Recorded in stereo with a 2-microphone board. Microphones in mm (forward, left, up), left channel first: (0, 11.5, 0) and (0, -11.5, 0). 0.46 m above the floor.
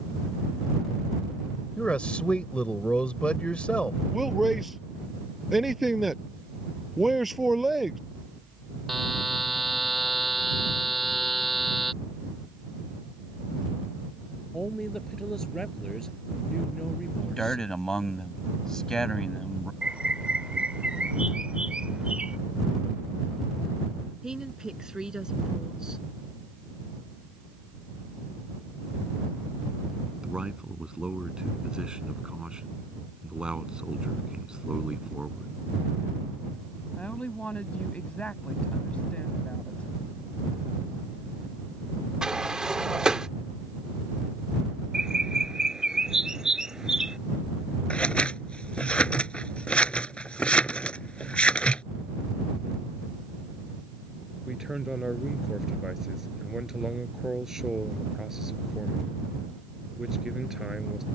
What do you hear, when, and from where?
1.8 s a man speaking: 60° left (ahead or behind)
4.1 s a man speaking: 5° right (ahead or behind)
8.9 s a buzzer: 5° left (ahead or behind)
14.5 s a man speaking: 20° left (ahead or behind)
17.2 s a man speaking: 25° left (ahead or behind)
19.8 s a bird: 45° right (ahead or behind)
24.2 s a woman speaking: 30° right (ahead or behind)
30.2 s a man speaking: 40° right (ahead or behind)
37.0 s a woman speaking: 70° left (ahead or behind)
42.2 s a sliding door: 30° right (ahead or behind)
44.9 s a bird: 25° right (ahead or behind)
47.9 s scissors: 50° left (ahead or behind)
54.5 s a man speaking: 20° right (ahead or behind)